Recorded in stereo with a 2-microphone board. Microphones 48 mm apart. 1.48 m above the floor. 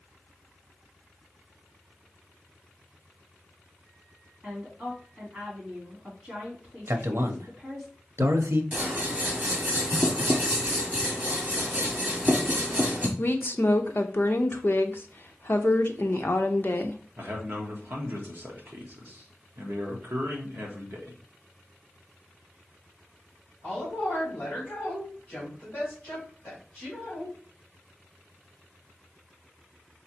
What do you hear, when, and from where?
4.4 s a woman speaking: 15° right (ahead or behind), 3 m
6.9 s a man speaking: 60° right (ahead or behind), 0.7 m
8.7 s scissors: 35° right (ahead or behind), 1.2 m
13.2 s a woman speaking: 45° left (ahead or behind), 0.6 m
17.2 s a man speaking: 45° right (ahead or behind), 1.3 m
23.6 s a woman speaking: 30° left (ahead or behind), 3 m